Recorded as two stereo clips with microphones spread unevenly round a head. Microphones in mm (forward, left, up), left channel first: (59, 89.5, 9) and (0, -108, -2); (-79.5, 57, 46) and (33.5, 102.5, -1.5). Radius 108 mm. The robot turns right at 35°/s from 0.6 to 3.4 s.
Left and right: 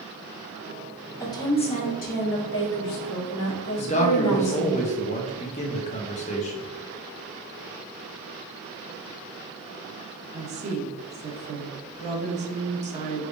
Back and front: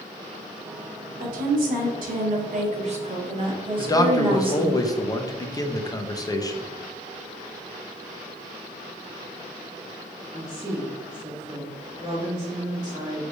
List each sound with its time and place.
1.2 s a woman speaking: 5° right, 1.3 m; by 4.8 s 75° left, 1.3 m
3.8 s a man speaking: 135° left, 0.8 m
10.3 s a woman speaking: 50° right, 1.1 m